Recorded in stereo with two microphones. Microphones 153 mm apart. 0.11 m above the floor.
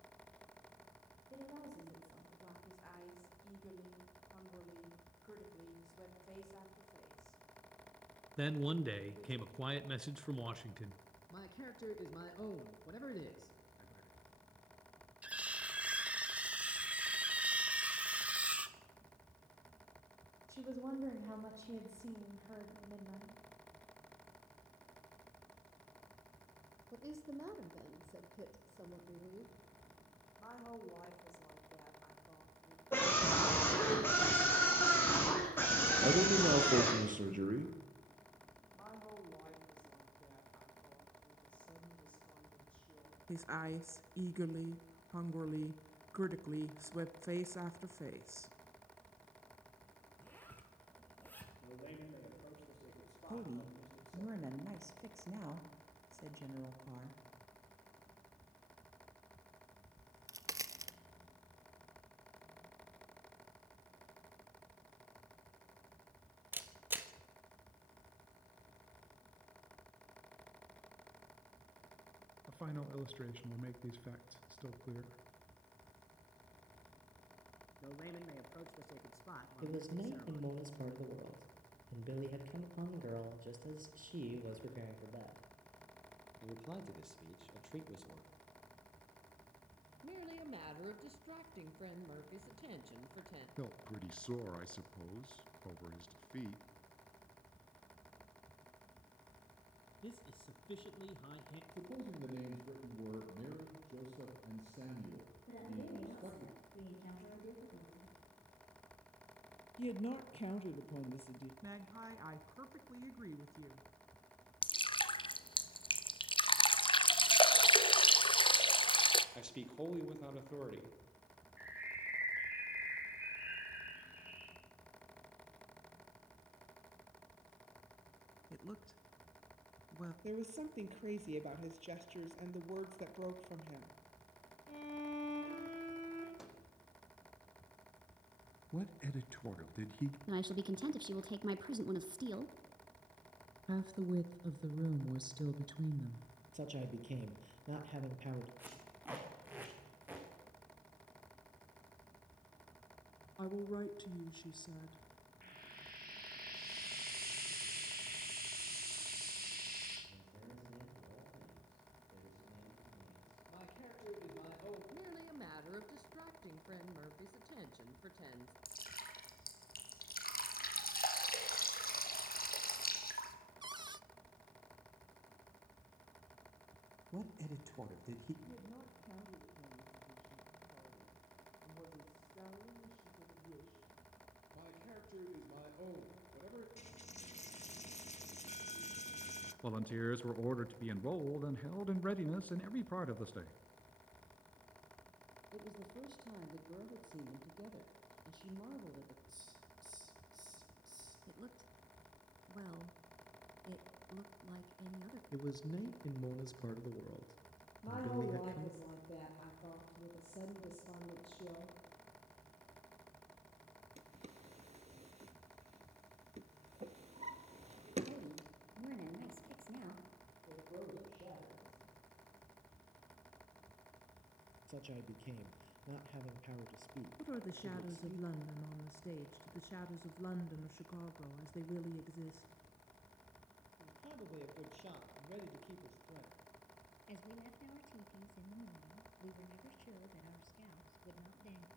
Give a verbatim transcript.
It arouses itself to black his eyes, eagerly, hungrily, critically, swept face after face. Then one day came a quiet message from Washington. My character is my own, whatever it is. She was wondering how much she had seen and heard at midnight. What is the matter, then? Said Pitt, somewhat relieved. My whole life was like that, I thought. Utterly malforming surgery. My whole life was like that, I thought, with a sudden despondent chill. His eyes, eagerly, hungrily, critically, swept face after face. Katie, you're in a nice fix now, said General Carr. A final illustration will make these facts still clearer. Though Raymond may approach the sacred spot... It was night in Mona's part of the world, and Billy had come upon the girl just as she was preparing for bed. In reply to this speech, a treat was ordered. Merely a matter of distracting friend Murphy's attention for ten... Felt pretty sore, I suppose, over his defeat. This is sufficiently high-handed. Supposing the names written were Mary, Joseph, and Samuel. He had not counted upon this edition. Magpie, I perfectly agree with you. I speak wholly without authority. It looked, well, there was something crazy about his gestures and the words that broke from him. What editorial did he... I shall be content if she will take my present one of steel. Half the width of the room was still between them. Such I became, not having power to... I will write to you, she said. My character is my own. Merely a matter of distracting friend Murphy's attention for ten. What editorial did he... He had not counted upon this edition of Carly, and was as scouring as she could wish. My character is my own, whatever... Volunteers were ordered to be enrolled and held in readiness in every part of the state. It was the first time the girl had seen them together, and she marveled at the tss, tss, tss, tss. It looked, well, it looked like any other. It was night in Mona's part of the world. My whole life was like that, I thought, with a sudden despondent chill. Hey, you're in a nice fix now. For the road of shadows. Such I became, not having power to speak. What are the shadows of London on the stage to the shadows of London or Chicago as they really exist? Probably a good shot, and ready to keep his threat. As we left our teepees in the morning, we were never sure that our scalps would not dangle.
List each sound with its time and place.
1.3 s a woman speaking: 25° right (ahead or behind), 8.5 m
2.6 s a woman speaking: 5° left (ahead or behind), 7 m
8.4 s a man speaking: 5° right (ahead or behind), 1.2 m
11.3 s a man speaking: 25° left (ahead or behind), 1.7 m
15.2 s cutlery clinking: 10° right (ahead or behind), 1.0 m
20.5 s a woman speaking: 20° right (ahead or behind), 4.5 m
26.9 s a woman speaking: 20° right (ahead or behind), 3.5 m
30.4 s a woman speaking: 15° left (ahead or behind), 6 m
32.9 s a scream: 15° left (ahead or behind), 6.5 m
36.0 s a man speaking: 60° right (ahead or behind), 3.5 m
38.7 s a woman speaking: 10° left (ahead or behind), 6.5 m
43.3 s a woman speaking: 20° right (ahead or behind), 1.2 m
50.2 s a zipper: 10° left (ahead or behind), 3 m
51.6 s a man speaking: 45° left (ahead or behind), 9.5 m
53.3 s a woman speaking: 20° right (ahead or behind), 3 m
60.0 s a crack: 20° right (ahead or behind), 0.8 m
66.5 s a camera shutter: 10° right (ahead or behind), 1.6 m
72.5 s a man speaking: 10° right (ahead or behind), 1.7 m
77.8 s a man speaking: 20° left (ahead or behind), 1.6 m
79.6 s a man speaking: 60° right (ahead or behind), 4 m
86.4 s a man speaking: 5° right (ahead or behind), 3 m
90.0 s a woman speaking: 40° right (ahead or behind), 2 m
93.6 s a man speaking: 5° left (ahead or behind), 1.1 m
100.0 s a man speaking: 35° left (ahead or behind), 1.3 m
101.7 s a man speaking: 45° right (ahead or behind), 4 m
105.5 s a woman speaking: 65° left (ahead or behind), 8.5 m
109.8 s a woman speaking: 40° left (ahead or behind), 2 m
111.6 s a woman speaking: 20° right (ahead or behind), 1.4 m
114.6 s dripping: 35° left (ahead or behind), 1.0 m
119.3 s a man speaking: 5° right (ahead or behind), 3.5 m
121.6 s a bird: 10° right (ahead or behind), 5 m
128.5 s a woman speaking: 5° left (ahead or behind), 1.1 m
130.2 s a woman speaking: 45° right (ahead or behind), 2 m
134.7 s a violin: 50° left (ahead or behind), 8 m
136.4 s a microwave: centre (ahead or behind), 3.5 m
138.7 s a man speaking: 10° left (ahead or behind), 1.4 m
140.3 s a woman speaking: 30° right (ahead or behind), 1.3 m
143.7 s a woman speaking: 30° right (ahead or behind), 1.4 m
146.5 s a man speaking: 55° right (ahead or behind), 3 m
148.6 s tape being pulled: 10° right (ahead or behind), 7 m
153.4 s a woman speaking: 30° left (ahead or behind), 1.5 m
155.4 s frying: 75° right (ahead or behind), 5.5 m
160.1 s a man speaking: 45° right (ahead or behind), 8 m
163.5 s a man speaking: 50° left (ahead or behind), 8 m
164.9 s a woman speaking: 25° right (ahead or behind), 1.9 m
168.7 s dripping: 75° left (ahead or behind), 2.5 m
173.6 s a cupboard door: 30° right (ahead or behind), 0.6 m
177.1 s a man speaking: 20° right (ahead or behind), 3.5 m
178.4 s a woman speaking: 10° left (ahead or behind), 4.5 m
184.5 s a man speaking: 65° right (ahead or behind), 5.5 m
186.8 s a dropped coin: 50° left (ahead or behind), 0.9 m
189.6 s a man speaking: 10° left (ahead or behind), 1.1 m
195.5 s a woman speaking: 30° right (ahead or behind), 3.5 m
199.3 s a hiss: 25° right (ahead or behind), 4.5 m
201.3 s a woman speaking: 30° right (ahead or behind), 1.5 m
205.3 s a man speaking: 25° left (ahead or behind), 1.9 m
207.8 s a woman speaking: 40° left (ahead or behind), 4 m
214.0 s a drawer: 45° right (ahead or behind), 1.2 m
218.1 s a woman speaking: 65° right (ahead or behind), 3.5 m
220.5 s a man speaking: 50° right (ahead or behind), 8.5 m
224.7 s a man speaking: 55° right (ahead or behind), 2.0 m
227.2 s a woman speaking: 15° left (ahead or behind), 1.3 m
233.8 s a man speaking: 45° right (ahead or behind), 3.5 m
237.1 s a woman speaking: 55° left (ahead or behind), 2.5 m